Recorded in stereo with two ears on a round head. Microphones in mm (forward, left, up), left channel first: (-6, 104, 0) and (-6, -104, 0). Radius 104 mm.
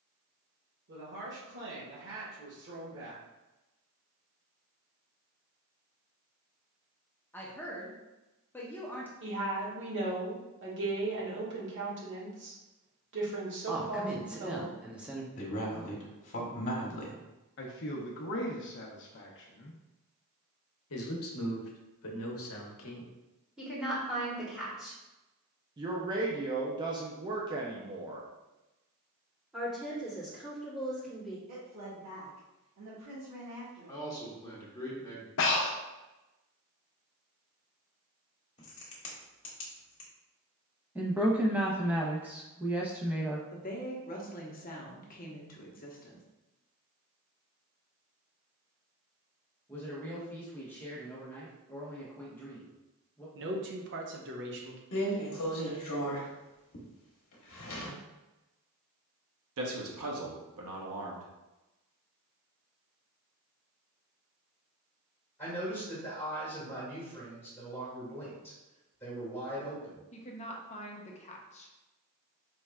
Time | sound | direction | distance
0.9 | a woman speaking | 55° right (ahead or behind) | 1.0 m
7.3 | a woman speaking | 10° left (ahead or behind) | 0.7 m
9.2 | a woman speaking | 55° right (ahead or behind) | 1.4 m
13.7 | a man speaking | 5° right (ahead or behind) | 0.6 m
15.4 | a man speaking | 45° left (ahead or behind) | 1.2 m
17.6 | a man speaking | 50° left (ahead or behind) | 0.5 m
20.9 | a man speaking | 65° left (ahead or behind) | 0.8 m
23.6 | a woman speaking | 5° right (ahead or behind) | 1.7 m
25.8 | a man speaking | 20° right (ahead or behind) | 0.5 m
29.5 | a woman speaking | 5° right (ahead or behind) | 1.5 m
31.5 | a woman speaking | 80° right | 1.7 m
33.9 | a man speaking | 20° left (ahead or behind) | 0.8 m
35.4 | breathing | 60° left (ahead or behind) | 0.5 m
38.6 | a crack | 30° left (ahead or behind) | 1.0 m
41.0 | a woman speaking | 5° right (ahead or behind) | 0.8 m
43.5 | a woman speaking | 40° left (ahead or behind) | 0.8 m
49.7 | a man speaking | 10° left (ahead or behind) | 0.8 m
53.4 | a man speaking | 50° right (ahead or behind) | 0.7 m
54.9 | a drawer | 60° left (ahead or behind) | 0.9 m
59.6 | a man speaking | 70° right (ahead or behind) | 0.9 m
65.4 | a man speaking | 15° left (ahead or behind) | 1.8 m
70.1 | a woman speaking | 30° left (ahead or behind) | 0.6 m